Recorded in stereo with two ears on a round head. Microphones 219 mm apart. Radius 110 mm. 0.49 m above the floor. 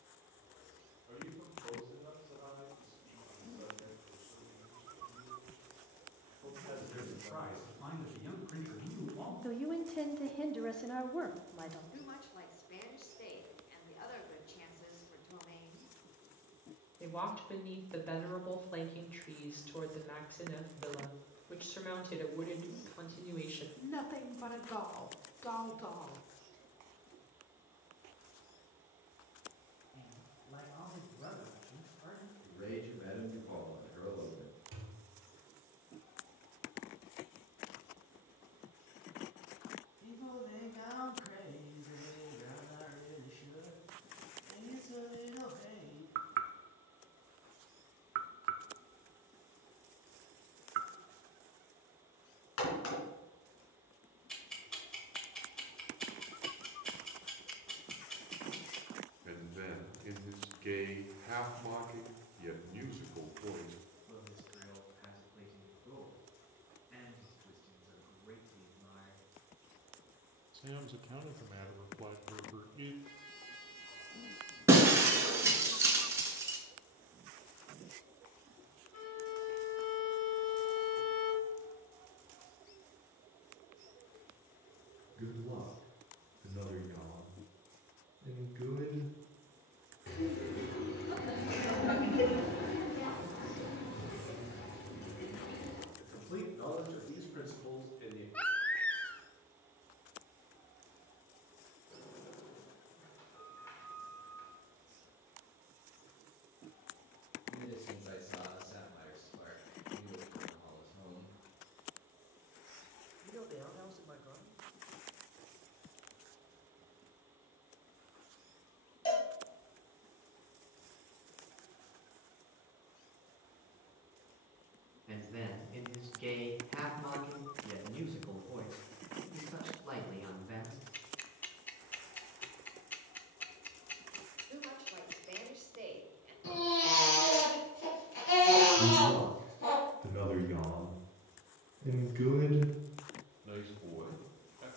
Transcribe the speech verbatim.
Are you composed enough, Sahabi, to speak on the subject for so many years? Well, because they're surprised to find that the young prince knew all. So you intend to hinder us in our work, my daughter? Too much like Spanish steak and the other good chances for Ptomaine. They walked beneath the venerable flanking trees toward the Maxineff villa, which surmounted a wooded continuation. Nothing but a doll, doll, doll. And, like all his brother legends, pardon? The rage of Madame Dupont and her elopement. People think I'm crazy, girl, I really should. And it's a little hate. And then, in this gay, half-mocking, yet musical voice, well, this girl has a plate of gold, and his twistings are greatly admired. Sam's account of the matter, replied Herbert, it... Good luck. Another yawn. And good... Complete knowledge of these principles in the... In the distance I saw a sapphire spark. I knew it for Nahal's home. You know the outhouse in my garden? And then, in his gay, half-mocking, yet musical voice, he touched lightly on Venice. Too much like Spanish steak and... Good luck. Another yawn. And good... Nice boy.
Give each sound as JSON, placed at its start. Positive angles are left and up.
{"t": 1.1, "sound": "a man speaking", "side_deg": -25, "distance_m": 3.5}
{"t": 6.6, "sound": "a man speaking", "side_deg": 5, "distance_m": 5.0}
{"t": 9.4, "sound": "a woman speaking", "side_deg": 5, "distance_m": 1.0}
{"t": 11.9, "sound": "a woman speaking", "side_deg": 40, "distance_m": 1.3}
{"t": 17.0, "sound": "a woman speaking", "side_deg": 10, "distance_m": 2.0}
{"t": 23.8, "sound": "a woman speaking", "side_deg": 10, "distance_m": 1.6}
{"t": 29.9, "sound": "a man speaking", "side_deg": 25, "distance_m": 2.0}
{"t": 32.4, "sound": "a man speaking", "side_deg": 70, "distance_m": 3.5}
{"t": 34.7, "sound": "a thud", "side_deg": -60, "distance_m": 2.0}
{"t": 40.0, "sound": "singing", "side_deg": 30, "distance_m": 1.5}
{"t": 46.1, "sound": "knocking", "side_deg": -55, "distance_m": 0.6}
{"t": 52.6, "sound": "a crack", "side_deg": 65, "distance_m": 3.5}
{"t": 54.3, "sound": "ticking", "side_deg": 5, "distance_m": 1.8}
{"t": 59.2, "sound": "a man speaking", "side_deg": -40, "distance_m": 1.4}
{"t": 64.1, "sound": "a man speaking", "side_deg": 0, "distance_m": 5.0}
{"t": 70.5, "sound": "a man speaking", "side_deg": -20, "distance_m": 0.9}
{"t": 73.0, "sound": "a trumpet", "side_deg": 5, "distance_m": 4.0}
{"t": 74.7, "sound": "breaking glass", "side_deg": -10, "distance_m": 1.7}
{"t": 78.9, "sound": "a violin", "side_deg": 55, "distance_m": 4.5}
{"t": 85.2, "sound": "a man speaking", "side_deg": -45, "distance_m": 4.0}
{"t": 90.1, "sound": "laughter", "side_deg": 45, "distance_m": 1.9}
{"t": 96.0, "sound": "a man speaking", "side_deg": 45, "distance_m": 5.0}
{"t": 98.3, "sound": "a baby crying", "side_deg": 5, "distance_m": 0.5}
{"t": 101.9, "sound": "a sliding door", "side_deg": 10, "distance_m": 1.9}
{"t": 107.5, "sound": "a man speaking", "side_deg": 55, "distance_m": 2.5}
{"t": 113.2, "sound": "a man speaking", "side_deg": 0, "distance_m": 1.6}
{"t": 119.0, "sound": "a cowbell", "side_deg": 20, "distance_m": 2.5}
{"t": 125.1, "sound": "a man speaking", "side_deg": -5, "distance_m": 4.5}
{"t": 130.9, "sound": "ticking", "side_deg": 10, "distance_m": 0.7}
{"t": 134.5, "sound": "a woman speaking", "side_deg": -35, "distance_m": 2.0}
{"t": 136.4, "sound": "a baby crying", "side_deg": 55, "distance_m": 5.0}
{"t": 138.8, "sound": "a man speaking", "side_deg": -40, "distance_m": 4.0}
{"t": 143.4, "sound": "a man speaking", "side_deg": -30, "distance_m": 2.0}